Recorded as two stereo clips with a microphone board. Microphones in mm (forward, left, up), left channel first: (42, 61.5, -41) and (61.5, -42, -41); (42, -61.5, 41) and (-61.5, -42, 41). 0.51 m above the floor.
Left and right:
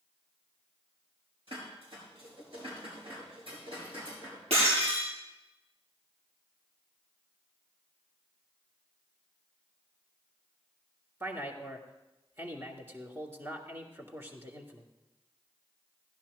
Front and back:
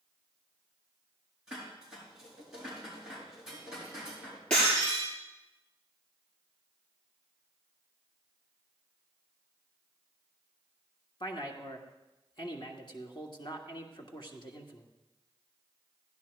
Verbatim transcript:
Finite, or any magnitude, holds not any proportion to infinite.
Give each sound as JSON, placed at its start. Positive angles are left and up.
{"t": 1.5, "sound": "dishes clattering", "azimuth_deg": -105, "distance_m": 5.5}
{"t": 4.5, "sound": "breaking glass", "azimuth_deg": -90, "distance_m": 7.0}
{"t": 11.2, "sound": "a man speaking", "azimuth_deg": -25, "distance_m": 1.7}